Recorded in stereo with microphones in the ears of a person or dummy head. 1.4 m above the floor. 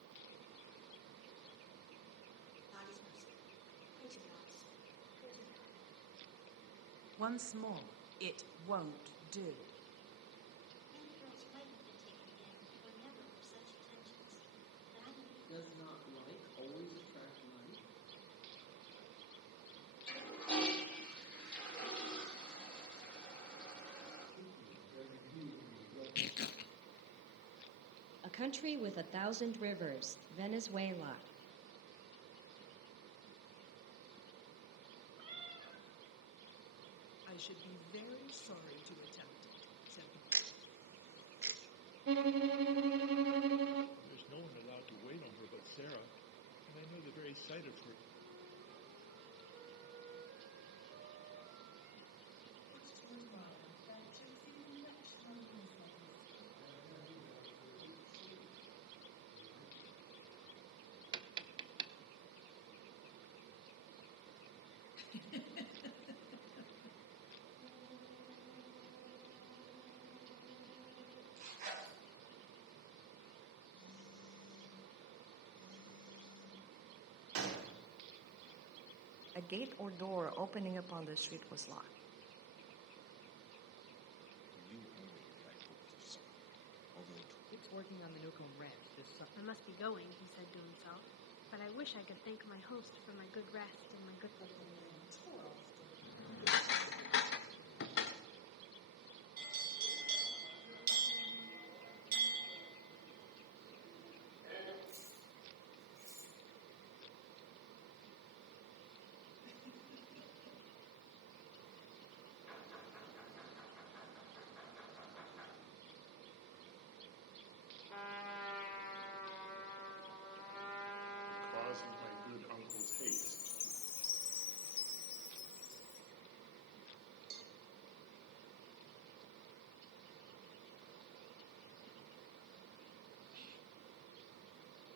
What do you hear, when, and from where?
2.7 s a woman speaking: centre (ahead or behind), 5.5 m; by 5.7 s 15° left (ahead or behind), 6.5 m
7.2 s a woman speaking: 75° right (ahead or behind), 1.0 m
10.9 s a woman speaking: centre (ahead or behind), 6.5 m
15.5 s a woman speaking: 35° left (ahead or behind), 2.5 m
20.1 s a toilet flushing: 10° left (ahead or behind), 6 m
24.4 s a man speaking: 70° right (ahead or behind), 5.5 m
26.1 s tearing paper: 50° left (ahead or behind), 0.6 m
28.2 s a woman speaking: 35° right (ahead or behind), 0.7 m
35.2 s a cat meowing: 35° right (ahead or behind), 4.5 m
37.3 s a woman speaking: 75° left (ahead or behind), 1.2 m
40.3 s ticking: 10° right (ahead or behind), 1.3 m
42.1 s a violin: 60° right (ahead or behind), 0.9 m
44.0 s a man speaking: 40° left (ahead or behind), 0.9 m
48.0 s a flute: 80° right, 8.5 m
52.7 s a woman speaking: 55° left (ahead or behind), 6.5 m
56.5 s a man speaking: 65° right (ahead or behind), 10 m
61.1 s tapping: 25° right (ahead or behind), 0.9 m
65.0 s a giggle: 60° left (ahead or behind), 2 m
67.6 s a violin: 40° right (ahead or behind), 8 m
71.4 s a zipper: 45° right (ahead or behind), 9.5 m
73.7 s a phone buzzing: 30° left (ahead or behind), 6 m
77.3 s a gunshot: 85° right, 3 m
79.3 s a woman speaking: 10° right (ahead or behind), 0.8 m
84.5 s a man speaking: 5° left (ahead or behind), 1.5 m
87.5 s a man speaking: 55° left (ahead or behind), 0.9 m
89.4 s a woman speaking: 70° left (ahead or behind), 0.6 m
94.4 s a woman speaking: 25° left (ahead or behind), 5 m
96.0 s dishes clattering: 70° left (ahead or behind), 1.2 m
99.4 s a bell: 50° right (ahead or behind), 5 m
104.9 s keys jangling: 15° right (ahead or behind), 6.5 m
109.4 s a giggle: 45° right (ahead or behind), 7 m
112.5 s knocking: 5° right (ahead or behind), 3.5 m
117.9 s a trumpet: 10° left (ahead or behind), 4.5 m
121.3 s a man speaking: 55° right (ahead or behind), 1.9 m
122.7 s a chime: 70° left (ahead or behind), 1.0 m
127.3 s a cowbell: 55° right (ahead or behind), 3.5 m
133.3 s whispering: 55° right (ahead or behind), 1.7 m